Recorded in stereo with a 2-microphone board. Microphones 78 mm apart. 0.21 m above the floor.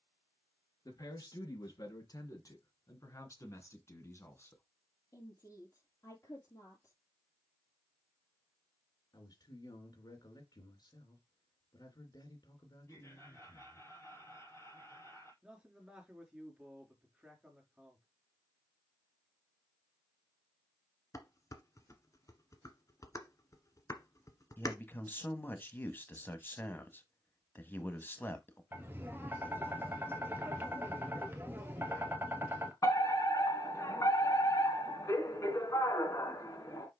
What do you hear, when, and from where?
0.8 s a man speaking: 55° left (ahead or behind), 4 m; by 4.6 s 30° left (ahead or behind), 2.5 m
5.1 s a woman speaking: 40° left (ahead or behind), 4.5 m
9.1 s a man speaking: 60° left (ahead or behind), 3.5 m
12.9 s laughter: 45° left (ahead or behind), 4.5 m
15.4 s a man speaking: 10° right (ahead or behind), 4 m
21.1 s dishes clattering: 45° left (ahead or behind), 1.4 m
24.6 s a man speaking: 25° left (ahead or behind), 1.4 m
28.7 s tapping: 25° right (ahead or behind), 1.4 m
32.8 s a fire alarm: 45° left (ahead or behind), 3.5 m